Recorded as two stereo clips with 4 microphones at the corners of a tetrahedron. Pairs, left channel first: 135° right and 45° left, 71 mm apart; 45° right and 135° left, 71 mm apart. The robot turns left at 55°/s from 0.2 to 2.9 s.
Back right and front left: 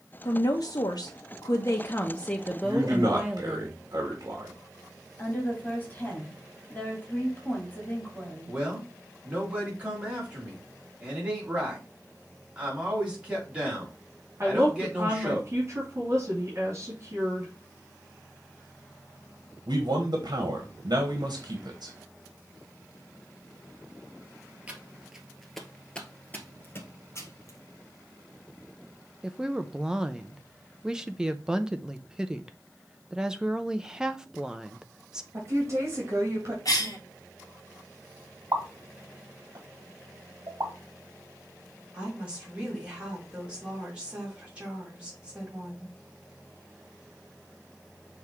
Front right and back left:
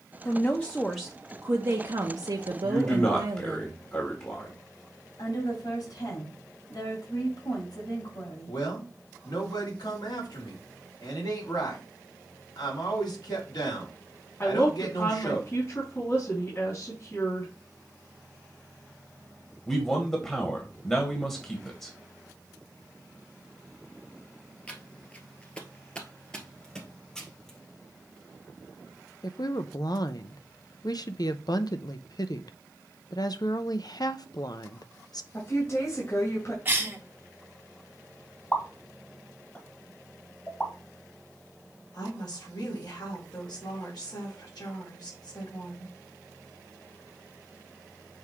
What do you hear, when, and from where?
0.2 s a woman speaking: 95° right, 0.9 m; by 3.6 s 120° left, 0.9 m
2.6 s a man speaking: 25° left, 1.7 m; by 4.5 s 10° left, 1.7 m
5.2 s a woman speaking: 65° right, 2.5 m
8.5 s a man speaking: 25° right, 3.5 m
14.4 s a woman speaking: straight ahead, 3 m
19.7 s a man speaking: 25° left, 1.5 m
24.7 s footsteps: 5° left, 1.5 m; by 27.6 s 125° right, 1.9 m
29.2 s a woman speaking: 35° right, 0.7 m
35.3 s a woman speaking: straight ahead, 2.5 m
36.6 s a cough: 160° right, 1.3 m
38.5 s a pop: 20° left, 1.8 m
41.9 s a woman speaking: 30° right, 4 m